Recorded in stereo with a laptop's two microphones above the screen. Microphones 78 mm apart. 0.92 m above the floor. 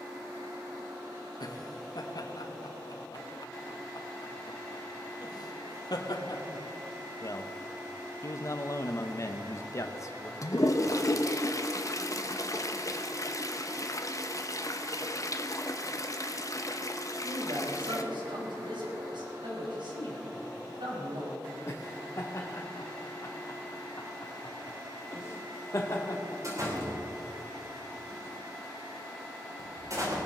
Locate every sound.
1.4 s laughter: 55° left (ahead or behind), 1.6 m
7.2 s a man speaking: 40° left (ahead or behind), 1.0 m
10.4 s a toilet flushing: 45° left (ahead or behind), 1.1 m
17.2 s a man speaking: 80° right, 4.5 m
21.7 s laughter: 40° left (ahead or behind), 1.7 m
26.4 s a door slam: 45° right (ahead or behind), 3 m